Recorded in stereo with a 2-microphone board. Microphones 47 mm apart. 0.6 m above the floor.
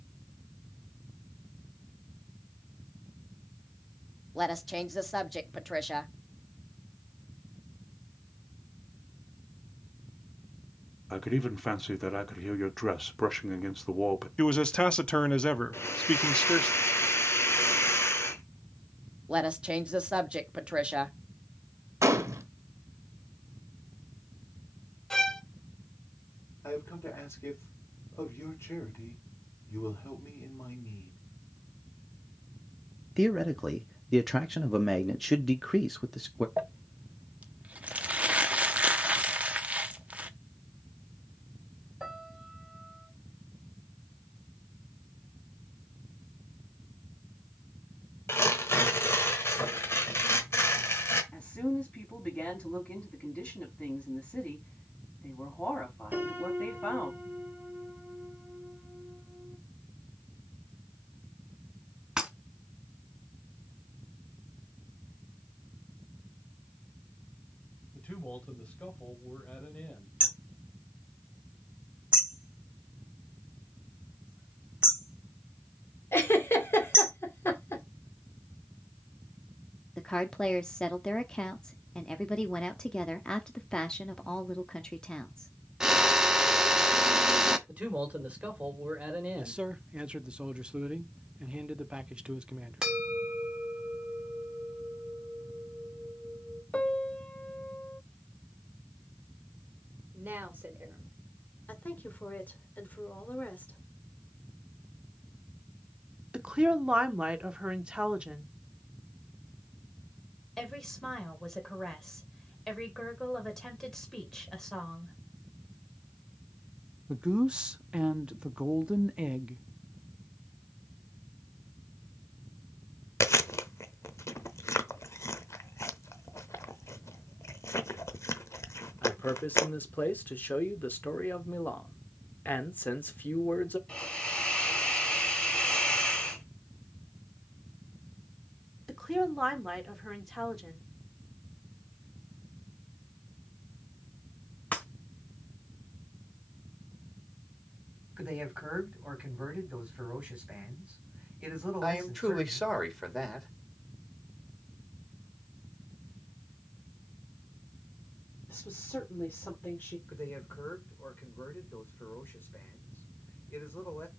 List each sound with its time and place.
4.3 s a woman speaking: 5° left (ahead or behind), 0.8 m
11.1 s a man speaking: 5° left (ahead or behind), 1.2 m
14.4 s a man speaking: 20° left (ahead or behind), 0.6 m
15.7 s a hiss: 60° left (ahead or behind), 1.1 m
19.3 s a woman speaking: 20° right (ahead or behind), 0.9 m
22.0 s a gunshot: 85° right, 0.9 m
25.1 s a violin: 15° left (ahead or behind), 0.5 m
26.6 s a man speaking: 60° left (ahead or behind), 2.5 m
33.2 s a man speaking: centre (ahead or behind), 0.7 m
36.6 s crumpling: 25° right (ahead or behind), 0.7 m
42.0 s a piano: 5° right (ahead or behind), 3 m
48.3 s tearing paper: 60° left (ahead or behind), 1.5 m
51.3 s a woman speaking: 25° left (ahead or behind), 3.5 m
56.1 s a piano: 35° right (ahead or behind), 3 m
62.2 s breaking glass: 20° right (ahead or behind), 2.5 m
67.9 s a man speaking: 25° left (ahead or behind), 2.5 m
70.2 s hammering: 20° right (ahead or behind), 3 m
76.1 s a giggle: 55° left (ahead or behind), 2 m
80.0 s a woman speaking: 20° left (ahead or behind), 0.8 m
85.8 s a drill: 10° right (ahead or behind), 1.0 m
87.7 s a man speaking: 25° right (ahead or behind), 2.5 m
89.4 s a man speaking: 20° right (ahead or behind), 0.6 m
92.8 s a bell: 15° right (ahead or behind), 2 m
96.7 s a piano: 25° left (ahead or behind), 0.5 m
100.1 s a woman speaking: 35° right (ahead or behind), 1.9 m
101.7 s a woman speaking: 35° left (ahead or behind), 1.7 m
106.3 s a woman speaking: 20° right (ahead or behind), 1.0 m
110.6 s a woman speaking: 10° left (ahead or behind), 3 m
117.1 s a woman speaking: 20° right (ahead or behind), 0.5 m
123.2 s chewing: 75° left (ahead or behind), 0.7 m
129.0 s a man speaking: 40° left (ahead or behind), 1.1 m
133.9 s a hiss: 20° left (ahead or behind), 3.5 m
138.9 s a woman speaking: centre (ahead or behind), 1.9 m
144.7 s breaking glass: 35° left (ahead or behind), 1.8 m
148.2 s a man speaking: 20° right (ahead or behind), 3 m
151.8 s a man speaking: centre (ahead or behind), 2 m
158.5 s a woman speaking: 40° left (ahead or behind), 2 m
160.1 s a man speaking: 50° left (ahead or behind), 2.5 m